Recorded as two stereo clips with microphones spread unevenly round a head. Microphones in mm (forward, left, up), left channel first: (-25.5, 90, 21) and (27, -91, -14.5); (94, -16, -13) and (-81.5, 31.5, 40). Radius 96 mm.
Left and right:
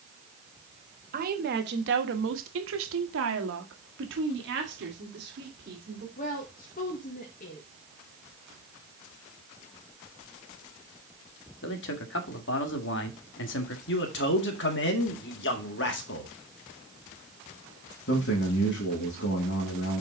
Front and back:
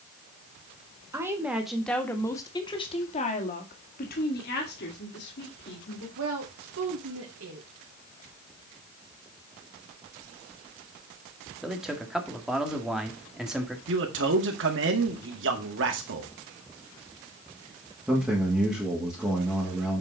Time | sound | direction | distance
1.1 | a woman speaking | 115° right | 1.5 m
6.2 | a woman speaking | 155° left | 1.5 m
11.6 | a man speaking | 75° left | 1.6 m
13.9 | a man speaking | 140° left | 1.9 m
18.1 | a man speaking | 75° left | 2.5 m